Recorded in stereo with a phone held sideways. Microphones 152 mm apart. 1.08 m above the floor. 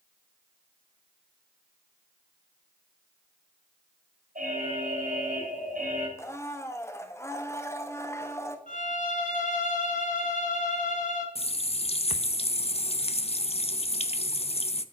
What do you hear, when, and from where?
4.3 s an alarm: 70° right (ahead or behind), 4 m
6.2 s a blender: 20° left (ahead or behind), 0.9 m
8.7 s a violin: 65° left (ahead or behind), 2 m
11.3 s a running tap: 45° left (ahead or behind), 0.5 m